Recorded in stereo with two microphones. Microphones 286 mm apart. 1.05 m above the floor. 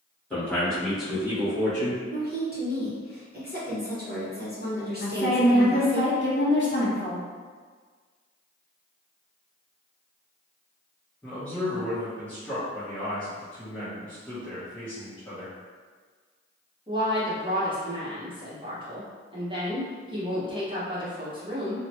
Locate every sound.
0.3 s a man speaking: 5° left (ahead or behind), 1.4 m; by 2.0 s 15° right (ahead or behind), 1.0 m
2.1 s a woman speaking: 35° right (ahead or behind), 0.9 m
5.0 s a woman speaking: 45° left (ahead or behind), 1.0 m
11.2 s a man speaking: 5° left (ahead or behind), 0.8 m
16.9 s a woman speaking: 20° right (ahead or behind), 1.0 m